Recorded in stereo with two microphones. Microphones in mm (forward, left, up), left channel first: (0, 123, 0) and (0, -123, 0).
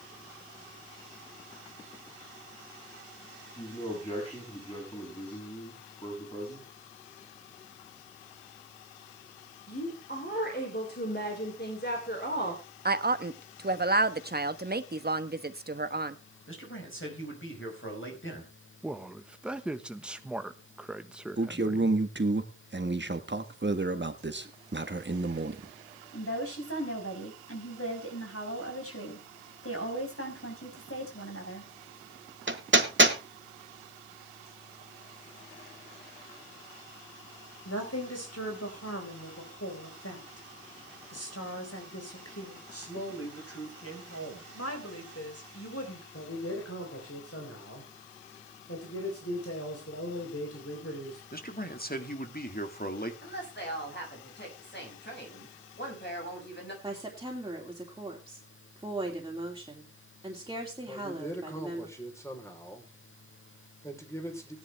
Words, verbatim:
No objections. Would you like someone visiting you for the present? You are able to imagine things after all. I oughtn't to have allowed the child to make these long visits to her aunt. Mister Brant said he would be here for a late dinner. Well, if that isn't smart, cried Sir Henry. Go to your room, you two, and we shall talk further about this matter in the morning. Though she saw nobody, and who lived in the hollow of a tree, they always found plenty to say to one another. Nothing disturbed the harmony of the whole event. The stars had disappeared. Slowly the truth came home. My belief is you wouldn't. But we did accomplish it somehow. And to give its details would only be to reproduce. Mister Brant said he would be here for a late... Unless they all happen to take the same train. One pair won't even know... By September it was a corpse, void of emotion, and scarcely but hallowed by the memory. We did accomplish it somehow. And to give its...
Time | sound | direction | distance
3.6 | a man speaking | 25° left (ahead or behind) | 6.5 m
9.7 | a woman speaking | 45° left (ahead or behind) | 3.5 m
12.8 | a woman speaking | 40° right (ahead or behind) | 1.0 m
16.5 | a man speaking | 55° left (ahead or behind) | 5 m
18.8 | a man speaking | 5° right (ahead or behind) | 1.1 m
21.4 | a man speaking | 45° right (ahead or behind) | 1.4 m
26.1 | a woman speaking | 65° left (ahead or behind) | 5 m
32.5 | hammering | 50° right (ahead or behind) | 1.6 m
37.6 | a woman speaking | 85° left | 4.5 m
42.7 | a woman speaking | 70° left (ahead or behind) | 5 m
44.5 | a woman speaking | 75° left (ahead or behind) | 4 m
46.1 | a man speaking | 65° left (ahead or behind) | 3.5 m
51.3 | a man speaking | 40° left (ahead or behind) | 1.9 m
53.2 | a woman speaking | 45° left (ahead or behind) | 6.5 m
56.8 | a woman speaking | 15° right (ahead or behind) | 2.5 m
60.9 | a man speaking | 10° left (ahead or behind) | 3.5 m